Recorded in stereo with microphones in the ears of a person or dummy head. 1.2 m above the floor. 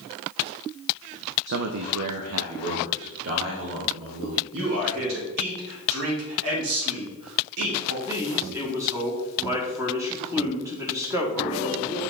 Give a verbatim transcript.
Some of these rare happy rovers die alone among the leaves. You are here to eat, drink, and sleep. Eat, for these, it was hoped, might furnish a clue to the discovery of the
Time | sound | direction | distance
1.5 | a man speaking | 55° right (ahead or behind) | 0.6 m
4.5 | a man speaking | 85° right | 3.5 m
8.1 | a man speaking | 15° right (ahead or behind) | 1.3 m